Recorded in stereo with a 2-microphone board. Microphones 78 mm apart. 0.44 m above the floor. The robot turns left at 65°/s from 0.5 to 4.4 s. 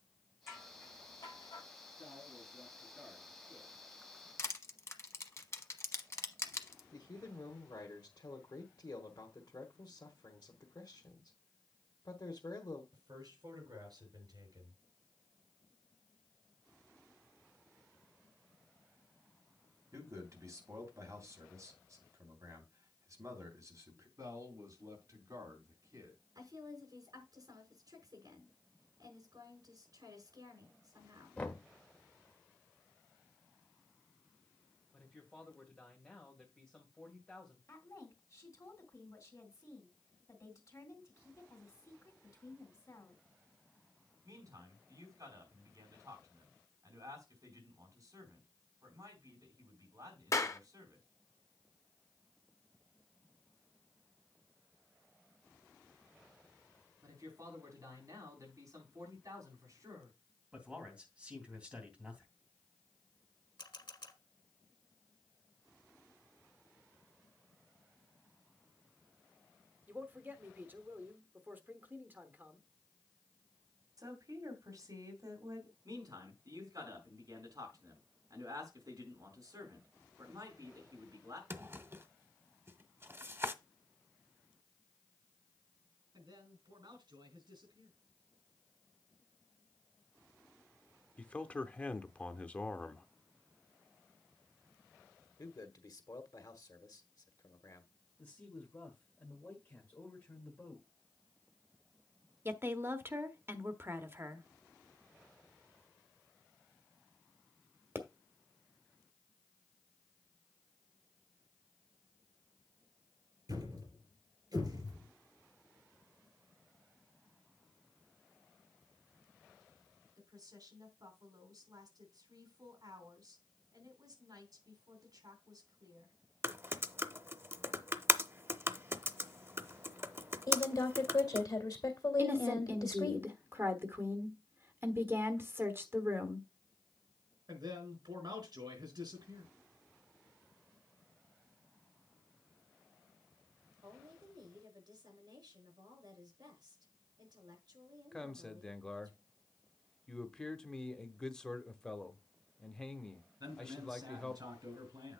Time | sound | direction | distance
0.5 | scissors | 35° left (ahead or behind) | 5 m
2.0 | a man speaking | 60° left | 5.5 m
4.4 | crushing | 35° left (ahead or behind) | 1.0 m
6.9 | a man speaking | 60° left (ahead or behind) | 1.3 m
12.9 | a man speaking | 60° right (ahead or behind) | 6.5 m
19.9 | a man speaking | 45° right (ahead or behind) | 3 m
24.2 | a man speaking | 50° right (ahead or behind) | 4 m
26.4 | a woman speaking | 55° right (ahead or behind) | 5 m
31.4 | knocking | 15° left (ahead or behind) | 1.4 m
34.9 | a man speaking | 10° left (ahead or behind) | 2.0 m
37.7 | a woman speaking | 40° left (ahead or behind) | 2.5 m
44.2 | a man speaking | 50° right (ahead or behind) | 5 m
50.3 | a clap | 40° left (ahead or behind) | 0.7 m
57.0 | a man speaking | 50° right (ahead or behind) | 4 m
60.5 | a man speaking | 15° right (ahead or behind) | 3 m
63.6 | a camera shutter | 80° left | 1.4 m
69.9 | a man speaking | 25° right (ahead or behind) | 1.0 m
74.0 | a woman speaking | 55° right (ahead or behind) | 2 m
75.8 | a man speaking | 55° right (ahead or behind) | 4 m
81.5 | a drawer | 35° right (ahead or behind) | 0.8 m
86.1 | a man speaking | 75° right (ahead or behind) | 5 m
91.2 | a man speaking | 20° left (ahead or behind) | 0.7 m
95.4 | a man speaking | 55° left (ahead or behind) | 1.3 m
98.2 | a man speaking | 25° left (ahead or behind) | 1.6 m
102.5 | a woman speaking | 35° right (ahead or behind) | 0.9 m
108.0 | a pop | 35° right (ahead or behind) | 1.3 m
113.5 | a thud | 60° right (ahead or behind) | 3 m
120.2 | a woman speaking | 60° right (ahead or behind) | 3 m
126.4 | typing on a keyboard | 35° right (ahead or behind) | 0.6 m
130.5 | a woman speaking | 55° left (ahead or behind) | 2 m
132.2 | a woman speaking | 30° right (ahead or behind) | 1.2 m
137.5 | a man speaking | 65° right (ahead or behind) | 4.5 m
143.8 | a woman speaking | 65° right (ahead or behind) | 5.5 m
148.1 | a man speaking | 10° left (ahead or behind) | 0.8 m
153.4 | a man speaking | 65° right (ahead or behind) | 2.5 m